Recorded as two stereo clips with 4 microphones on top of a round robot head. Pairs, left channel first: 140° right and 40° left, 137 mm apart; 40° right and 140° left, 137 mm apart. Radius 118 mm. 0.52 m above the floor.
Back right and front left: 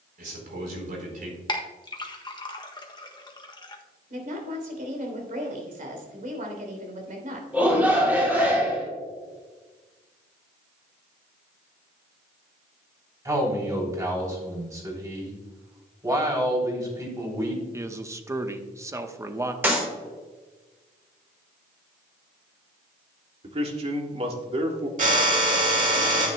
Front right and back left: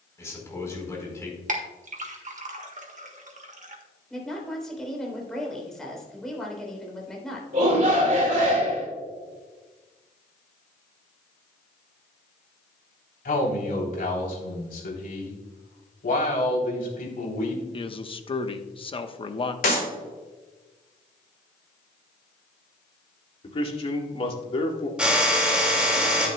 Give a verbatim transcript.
I suppose you would like to take. McNutt wants to get even with Braley, he says, and we want to get even with McNutt. Tell me, O talisman, said he, why all these people weep? He is a sturdy, self-reliant. The Christian must therefore...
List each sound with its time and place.
0.2 s a man speaking: 30° left, 4 m
1.5 s a clink: 160° left, 1.5 m
4.1 s a woman speaking: 50° left, 3.5 m
7.5 s a shout: 115° left, 3.5 m
13.2 s a man speaking: 30° right, 3 m
17.7 s a man speaking: 20° right, 1.0 m
19.6 s a clap: 35° right, 3 m
23.4 s a man speaking: straight ahead, 2 m
25.0 s a drill: 60° left, 2.5 m